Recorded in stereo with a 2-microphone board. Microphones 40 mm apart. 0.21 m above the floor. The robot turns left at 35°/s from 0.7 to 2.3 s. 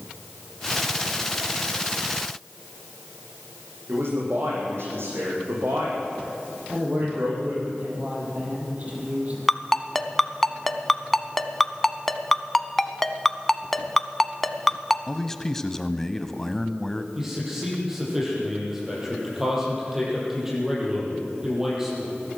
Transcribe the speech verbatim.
It was the body which despaired, the body. And the word broke with it. Wise man to use it. All these pieces are made of ironware. He succeeded sufficiently in this venture to cause him to take up teaching regularly in White School.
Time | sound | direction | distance
3.9 | a man speaking | 70° right (ahead or behind) | 8.5 m
6.7 | a man speaking | 40° right (ahead or behind) | 7.5 m
9.5 | a ringtone | 5° left (ahead or behind) | 0.9 m
15.1 | a man speaking | 10° left (ahead or behind) | 1.1 m
17.1 | a man speaking | 10° right (ahead or behind) | 8 m